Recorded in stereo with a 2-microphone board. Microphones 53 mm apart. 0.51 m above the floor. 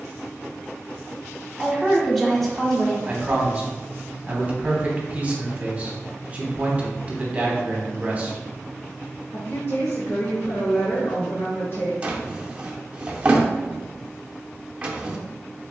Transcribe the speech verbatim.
I heard the giants fumbling. I promised, and with perfect peace in her face, she pointed to the dagger in her breast. A few days ago you put a letter open on the table.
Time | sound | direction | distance
1.6 | a woman speaking | 5° left (ahead or behind) | 1.0 m
3.1 | a man speaking | 30° right (ahead or behind) | 1.0 m
9.3 | a woman speaking | 55° left (ahead or behind) | 1.7 m
12.0 | a drawer | 25° right (ahead or behind) | 0.5 m